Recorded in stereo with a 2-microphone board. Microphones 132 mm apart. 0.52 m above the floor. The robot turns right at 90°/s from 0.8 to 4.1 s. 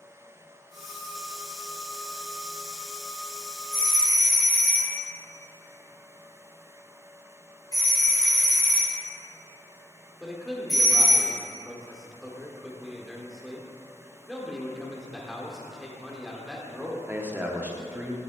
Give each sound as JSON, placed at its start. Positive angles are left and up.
{"t": 3.7, "sound": "a doorbell", "side_deg": 25, "distance_m": 1.6}
{"t": 10.2, "sound": "a man speaking", "side_deg": 0, "distance_m": 1.3}
{"t": 17.1, "sound": "a man speaking", "side_deg": -15, "distance_m": 0.6}